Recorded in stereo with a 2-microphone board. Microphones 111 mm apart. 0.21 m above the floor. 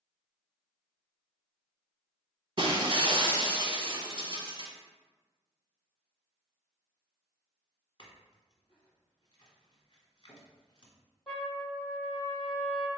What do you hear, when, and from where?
2.6 s breaking glass: 45° right (ahead or behind), 1.0 m
8.0 s a clink: 45° left (ahead or behind), 1.3 m
11.3 s a trumpet: 10° left (ahead or behind), 1.9 m